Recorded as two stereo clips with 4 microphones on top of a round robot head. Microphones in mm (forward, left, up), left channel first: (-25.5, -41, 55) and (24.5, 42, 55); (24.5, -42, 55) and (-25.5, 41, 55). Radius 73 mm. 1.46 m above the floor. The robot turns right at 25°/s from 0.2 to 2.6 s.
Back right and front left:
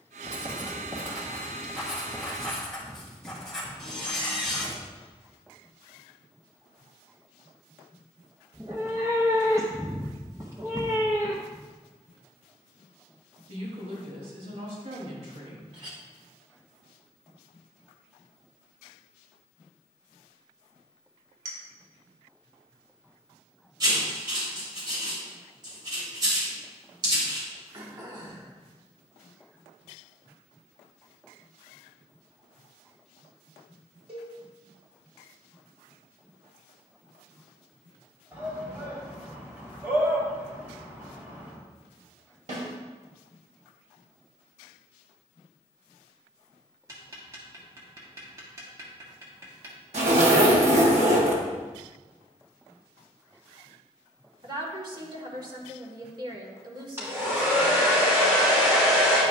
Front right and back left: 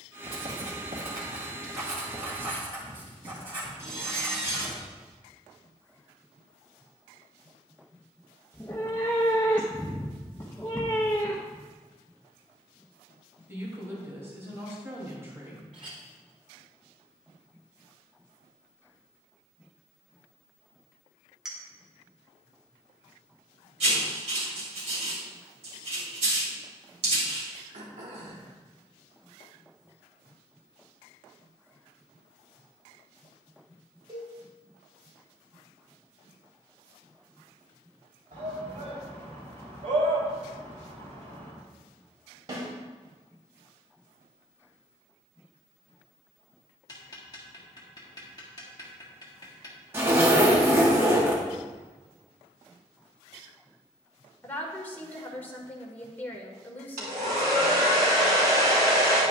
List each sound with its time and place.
0.2 s writing: 95° left, 1.9 m; by 4.8 s 155° left, 1.9 m
3.8 s a zipper: 150° left, 3 m
8.5 s a cat meowing: 5° left, 0.7 m
13.5 s a woman speaking: 55° left, 3 m
15.7 s a clink: 95° left, 0.8 m
21.4 s a clink: 40° left, 2 m
23.8 s writing: 110° left, 3.5 m
27.7 s throat clearing: 110° left, 1.4 m
34.1 s a cowbell: 80° left, 4 m
38.3 s a shout: 125° left, 3.5 m
42.5 s a snare drum: 75° left, 4 m
46.9 s ticking: 5° right, 1.3 m
49.9 s a zipper: 60° left, 1.2 m
54.4 s a woman speaking: 15° left, 1.5 m
57.0 s a hair dryer: 125° left, 3 m